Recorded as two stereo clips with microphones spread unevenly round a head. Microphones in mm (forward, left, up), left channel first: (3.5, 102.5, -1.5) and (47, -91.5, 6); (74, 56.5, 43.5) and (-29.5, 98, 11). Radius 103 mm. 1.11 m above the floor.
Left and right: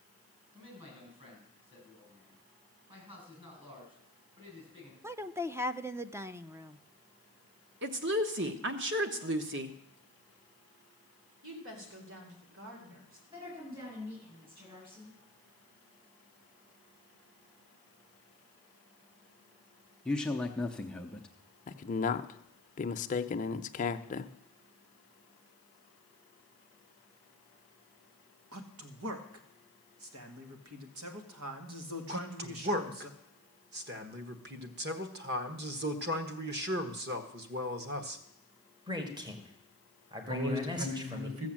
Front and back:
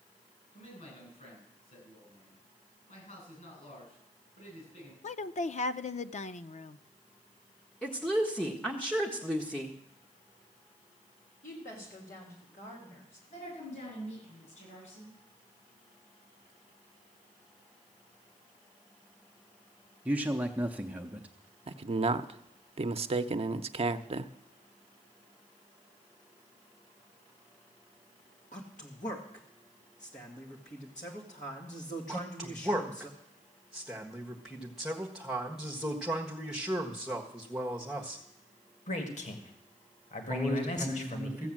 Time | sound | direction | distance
0.5 | a man speaking | 15° right | 7 m
5.0 | a woman speaking | straight ahead | 0.6 m
7.8 | a woman speaking | 110° right | 1.3 m
11.4 | a woman speaking | 55° right | 4 m
13.3 | a woman speaking | 10° right | 7.5 m
20.1 | a man speaking | straight behind | 0.7 m
21.7 | a man speaking | 155° left | 0.7 m
28.5 | a man speaking | 70° right | 2 m
32.1 | a man speaking | 120° right | 1.4 m
38.9 | a man speaking | 10° right | 1.8 m
40.3 | a man speaking | 105° right | 3 m